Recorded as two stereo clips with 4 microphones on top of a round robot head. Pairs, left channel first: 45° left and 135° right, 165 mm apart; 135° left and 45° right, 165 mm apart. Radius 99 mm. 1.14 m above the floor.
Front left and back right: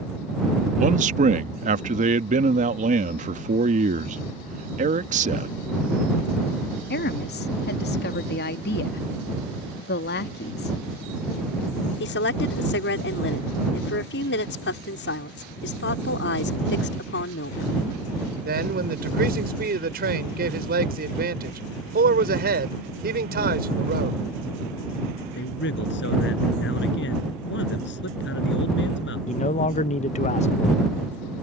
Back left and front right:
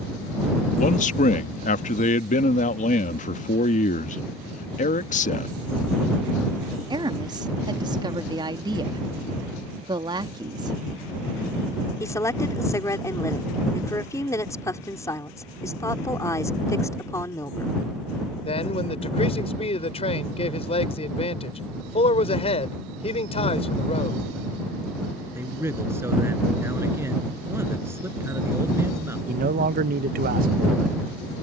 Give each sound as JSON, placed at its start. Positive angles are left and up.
{"t": 0.8, "sound": "a man speaking", "azimuth_deg": 180}
{"t": 6.9, "sound": "a woman speaking", "azimuth_deg": 20}
{"t": 12.0, "sound": "a woman speaking", "azimuth_deg": 60}
{"t": 18.4, "sound": "a man speaking", "azimuth_deg": -170}
{"t": 25.4, "sound": "a man speaking", "azimuth_deg": 30}
{"t": 29.3, "sound": "a man speaking", "azimuth_deg": -5}